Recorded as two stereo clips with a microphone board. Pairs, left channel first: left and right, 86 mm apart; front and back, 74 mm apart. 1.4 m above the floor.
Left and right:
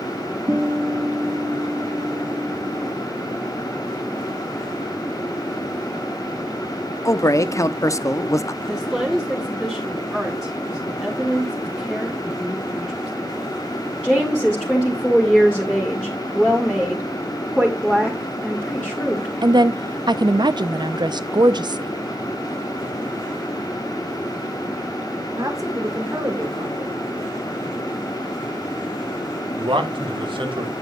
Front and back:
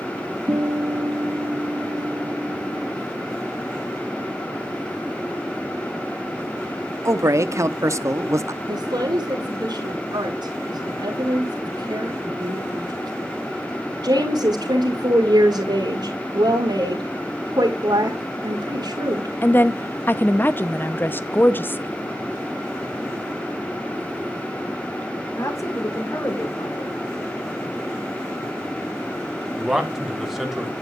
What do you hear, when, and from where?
0.5 s a guitar: 135° right, 2.5 m
7.0 s a man speaking: 140° left, 0.6 m
8.6 s a woman speaking: straight behind, 2.5 m
14.0 s a woman speaking: 175° right, 2.0 m
19.4 s a woman speaking: 60° right, 0.7 m
25.4 s a woman speaking: 40° right, 1.9 m
29.6 s a man speaking: 95° right, 2 m